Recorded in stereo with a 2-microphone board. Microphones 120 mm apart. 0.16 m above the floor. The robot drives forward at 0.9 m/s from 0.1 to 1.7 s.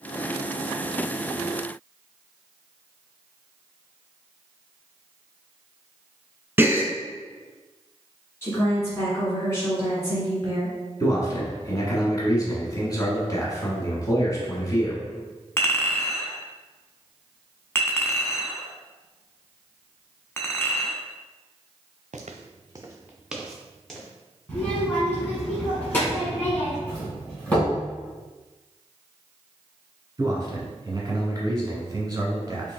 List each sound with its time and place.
6.6 s a gasp: 20° right (ahead or behind), 0.5 m
8.4 s a woman speaking: 20° left (ahead or behind), 1.5 m
11.0 s a man speaking: 30° left (ahead or behind), 1.2 m
15.6 s a clink: 20° left (ahead or behind), 0.6 m
22.1 s footsteps: 80° right, 0.6 m; by 24.1 s 5° left (ahead or behind), 1.6 m
24.5 s a child speaking: 15° left (ahead or behind), 1.4 m
26.9 s a doorbell: 10° left (ahead or behind), 1.8 m
30.2 s a man speaking: 25° right (ahead or behind), 1.2 m